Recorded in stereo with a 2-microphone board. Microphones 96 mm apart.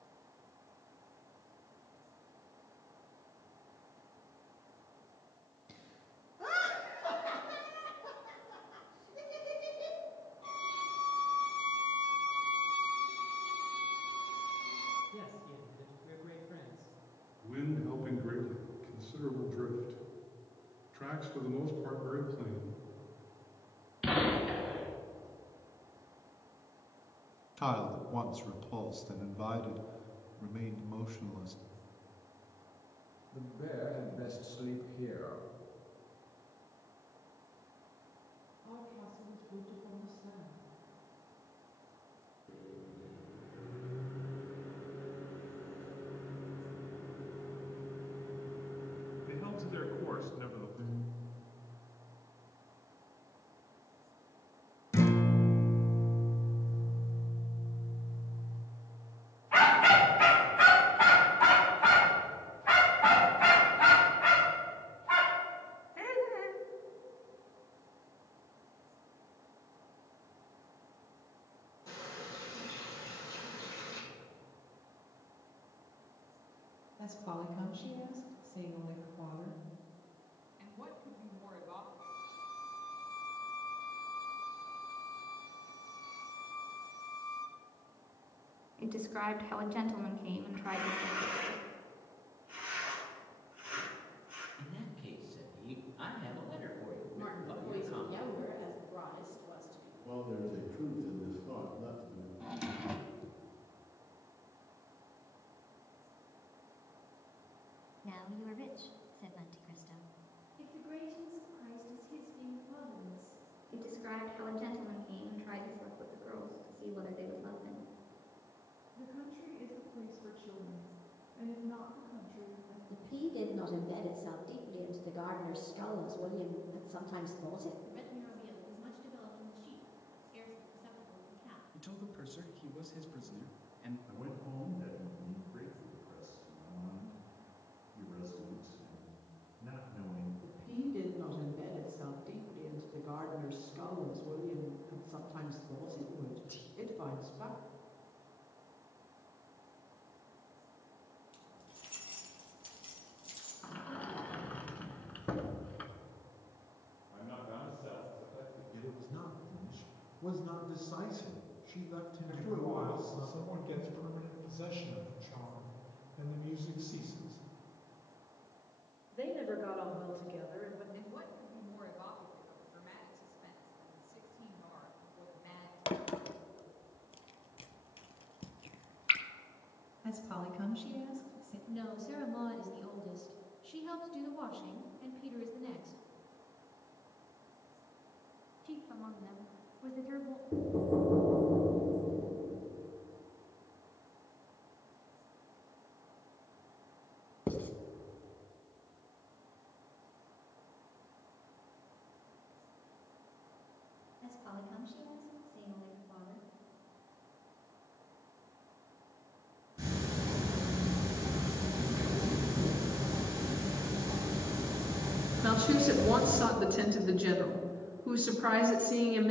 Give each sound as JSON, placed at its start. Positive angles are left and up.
{"t": 5.7, "sound": "laughter", "side_deg": -10, "distance_m": 1.8}
{"t": 10.4, "sound": "a violin", "side_deg": 65, "distance_m": 2.0}
{"t": 15.1, "sound": "a man speaking", "side_deg": 35, "distance_m": 1.9}
{"t": 17.4, "sound": "a man speaking", "side_deg": -5, "distance_m": 3.5}
{"t": 24.0, "sound": "a gunshot", "side_deg": 0, "distance_m": 2.5}
{"t": 27.6, "sound": "a man speaking", "side_deg": 0, "distance_m": 1.1}
{"t": 33.3, "sound": "a man speaking", "side_deg": 40, "distance_m": 1.9}
{"t": 38.6, "sound": "a woman speaking", "side_deg": 75, "distance_m": 3.5}
{"t": 42.5, "sound": "a microwave", "side_deg": 20, "distance_m": 2.0}
{"t": 49.3, "sound": "a man speaking", "side_deg": 30, "distance_m": 1.5}
{"t": 50.8, "sound": "a guitar", "side_deg": -35, "distance_m": 3.0}
{"t": 54.9, "sound": "a guitar", "side_deg": 30, "distance_m": 0.9}
{"t": 59.5, "sound": "a dog barking", "side_deg": 20, "distance_m": 5.0}
{"t": 66.0, "sound": "laughter", "side_deg": 20, "distance_m": 1.0}
{"t": 71.9, "sound": "a running tap", "side_deg": 35, "distance_m": 3.5}
{"t": 77.0, "sound": "a woman speaking", "side_deg": 45, "distance_m": 3.5}
{"t": 80.6, "sound": "a woman speaking", "side_deg": 0, "distance_m": 1.5}
{"t": 82.0, "sound": "a violin", "side_deg": 40, "distance_m": 1.0}
{"t": 88.8, "sound": "a woman speaking", "side_deg": -15, "distance_m": 1.2}
{"t": 90.5, "sound": "tearing paper", "side_deg": -15, "distance_m": 4.5}
{"t": 94.6, "sound": "a man speaking", "side_deg": 0, "distance_m": 4.5}
{"t": 97.2, "sound": "a woman speaking", "side_deg": 40, "distance_m": 4.0}
{"t": 100.0, "sound": "a man speaking", "side_deg": 10, "distance_m": 4.5}
{"t": 102.4, "sound": "a drawer", "side_deg": -10, "distance_m": 1.4}
{"t": 108.0, "sound": "a woman speaking", "side_deg": 15, "distance_m": 1.1}
{"t": 110.6, "sound": "a woman speaking", "side_deg": -5, "distance_m": 3.5}
{"t": 113.7, "sound": "a woman speaking", "side_deg": -25, "distance_m": 2.0}
{"t": 119.0, "sound": "a woman speaking", "side_deg": 15, "distance_m": 2.5}
{"t": 122.9, "sound": "a woman speaking", "side_deg": 50, "distance_m": 3.0}
{"t": 127.8, "sound": "a woman speaking", "side_deg": 5, "distance_m": 3.0}
{"t": 131.7, "sound": "a man speaking", "side_deg": 0, "distance_m": 1.7}
{"t": 134.1, "sound": "a man speaking", "side_deg": -25, "distance_m": 4.5}
{"t": 140.4, "sound": "a woman speaking", "side_deg": -20, "distance_m": 1.6}
{"t": 146.5, "sound": "whispering", "side_deg": 20, "distance_m": 2.5}
{"t": 151.3, "sound": "keys jangling", "side_deg": 65, "distance_m": 2.0}
{"t": 153.6, "sound": "a sliding door", "side_deg": 15, "distance_m": 1.0}
{"t": 157.1, "sound": "a man speaking", "side_deg": 65, "distance_m": 3.5}
{"t": 158.7, "sound": "a man speaking", "side_deg": 45, "distance_m": 2.0}
{"t": 162.3, "sound": "a man speaking", "side_deg": 60, "distance_m": 4.0}
{"t": 169.1, "sound": "a woman speaking", "side_deg": 25, "distance_m": 3.0}
{"t": 170.9, "sound": "a woman speaking", "side_deg": 35, "distance_m": 2.5}
{"t": 175.9, "sound": "a crack", "side_deg": 75, "distance_m": 0.6}
{"t": 180.0, "sound": "a woman speaking", "side_deg": -5, "distance_m": 1.8}
{"t": 181.7, "sound": "a woman speaking", "side_deg": 5, "distance_m": 2.5}
{"t": 188.7, "sound": "a woman speaking", "side_deg": -5, "distance_m": 1.6}
{"t": 190.5, "sound": "knocking", "side_deg": -15, "distance_m": 2.5}
{"t": 197.5, "sound": "writing", "side_deg": 20, "distance_m": 0.7}
{"t": 204.2, "sound": "a woman speaking", "side_deg": 30, "distance_m": 5.0}
{"t": 209.8, "sound": "ticking", "side_deg": -35, "distance_m": 2.0}
{"t": 215.4, "sound": "a woman speaking", "side_deg": -15, "distance_m": 2.0}